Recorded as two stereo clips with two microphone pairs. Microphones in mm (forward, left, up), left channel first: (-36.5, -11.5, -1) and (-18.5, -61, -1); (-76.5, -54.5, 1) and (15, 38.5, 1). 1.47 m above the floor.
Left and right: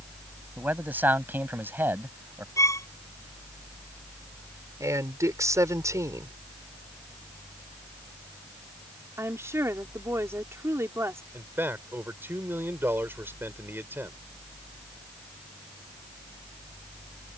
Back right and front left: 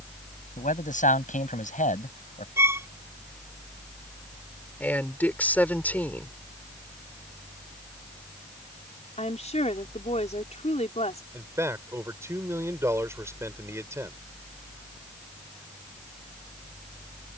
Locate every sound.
0.6 s a man speaking: 125° right; by 2.5 s 120° right
2.6 s a violin: 115° left
4.8 s a man speaking: 55° right
9.2 s a woman speaking: 105° right
11.3 s a man speaking: 25° right